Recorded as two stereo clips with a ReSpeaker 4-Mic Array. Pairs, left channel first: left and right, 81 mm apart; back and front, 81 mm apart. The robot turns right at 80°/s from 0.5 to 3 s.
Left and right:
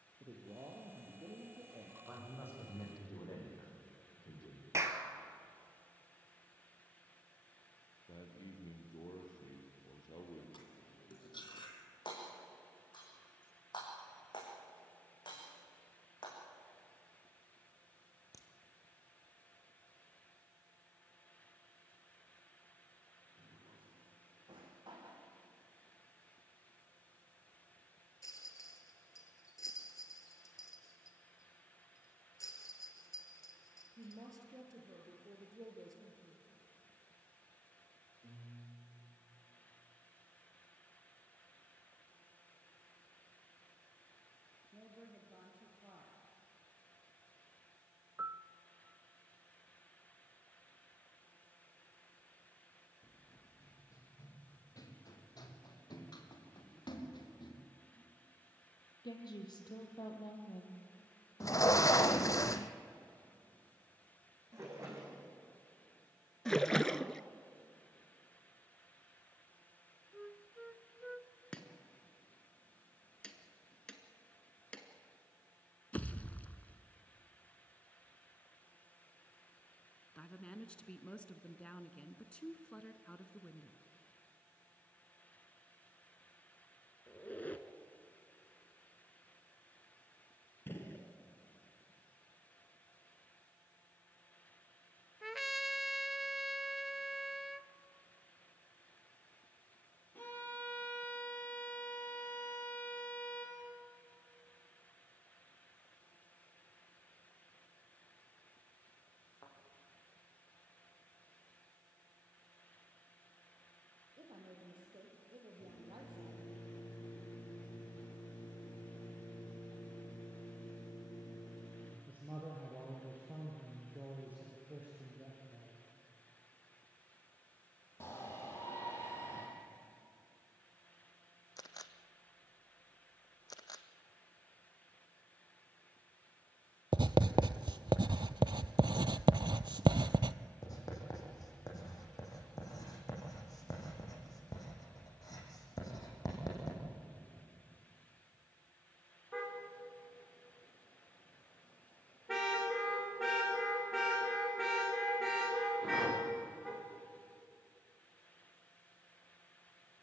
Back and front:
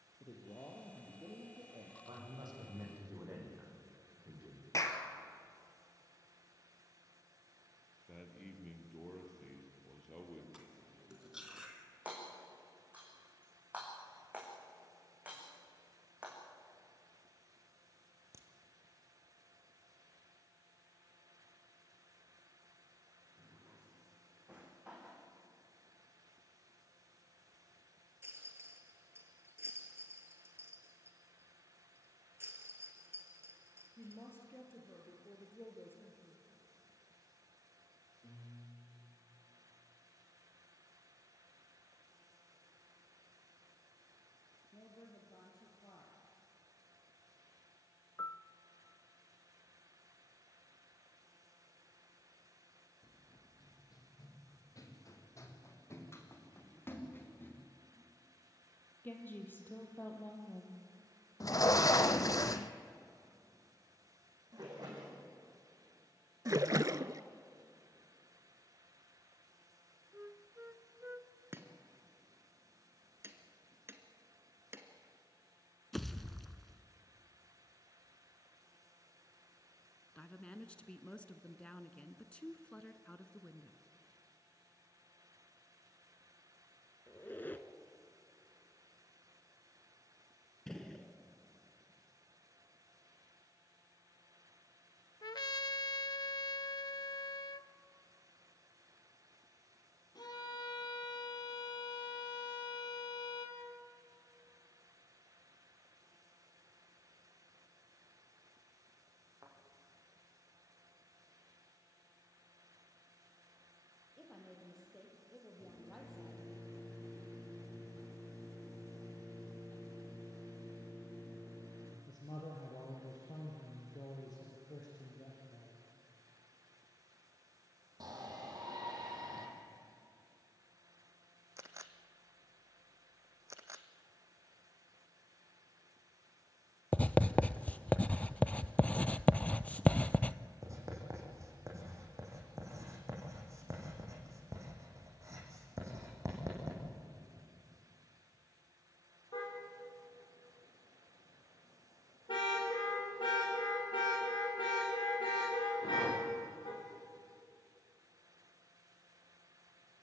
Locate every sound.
0.2 s a man speaking: 135° right, 2.5 m; by 2.0 s 20° right, 2.5 m
2.1 s a man speaking: 5° right, 6.5 m; by 4.6 s 70° left, 6.5 m
4.7 s a clap: 140° right, 2 m
8.1 s a man speaking: 95° left, 3 m
10.5 s cutlery clinking: 80° left, 2.5 m
12.1 s hammering: 70° left, 7 m
18.3 s a crack: 50° left, 1.8 m
23.4 s a drawer: 80° right, 4 m
28.2 s a rattle: 50° left, 2.5 m
34.0 s a woman speaking: 120° right, 3 m
38.2 s a guitar: 135° right, 4 m
44.7 s a woman speaking: 160° right, 2.5 m
48.2 s a piano: 145° right, 0.6 m
53.0 s running footsteps: 150° left, 3 m; by 57.6 s 115° left, 4.5 m
59.0 s a woman speaking: 115° left, 3 m
61.4 s a sliding door: 135° left, 1.0 m
64.5 s a splash: 35° right, 6 m
66.5 s a splash: 10° left, 0.7 m
70.1 s a flute: 15° right, 0.8 m
71.5 s chopping: 20° left, 1.6 m
75.9 s a pop: 95° left, 0.6 m
80.2 s a woman speaking: 135° left, 1.1 m
87.1 s a squeak: 140° left, 1.1 m
90.7 s a gunshot: 100° left, 1.9 m
95.2 s a trumpet: straight behind, 0.5 m
100.2 s a violin: 155° left, 3 m
109.4 s a thud: 45° left, 5 m
114.2 s a woman speaking: 95° right, 5 m
115.6 s a microwave: 120° left, 2 m
122.1 s a man speaking: 160° right, 3.5 m
128.0 s a shout: 30° left, 4 m
131.6 s a camera shutter: 50° left, 1.1 m
136.9 s writing: 110° right, 0.6 m
140.6 s writing: 50° left, 4 m
149.3 s a car horn: straight behind, 6 m